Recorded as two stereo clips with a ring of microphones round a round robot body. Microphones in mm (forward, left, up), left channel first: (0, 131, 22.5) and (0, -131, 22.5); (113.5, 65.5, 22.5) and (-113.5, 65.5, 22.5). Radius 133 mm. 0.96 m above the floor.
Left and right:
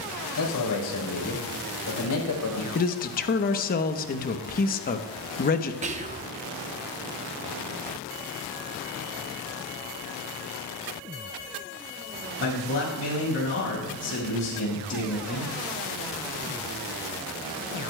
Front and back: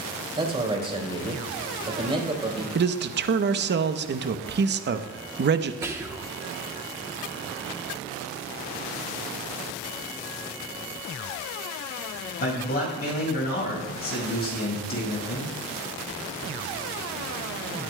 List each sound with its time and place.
0.4 s a man speaking: 115° left, 4 m
2.8 s a man speaking: 145° left, 0.8 m
5.8 s whispering: 115° right, 0.8 m
12.4 s a man speaking: 45° left, 5.5 m